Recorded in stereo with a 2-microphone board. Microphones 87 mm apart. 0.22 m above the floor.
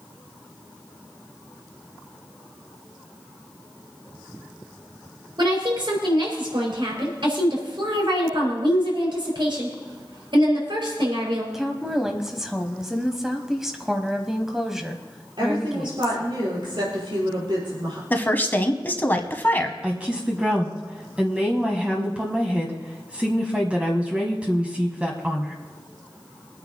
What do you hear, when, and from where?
5.4 s a woman speaking: 70° right (ahead or behind), 5 m
11.5 s a woman speaking: 5° right (ahead or behind), 1.0 m
15.4 s a woman speaking: 65° right (ahead or behind), 4.5 m
18.1 s a woman speaking: 20° left (ahead or behind), 1.2 m
19.8 s a woman speaking: 15° right (ahead or behind), 1.3 m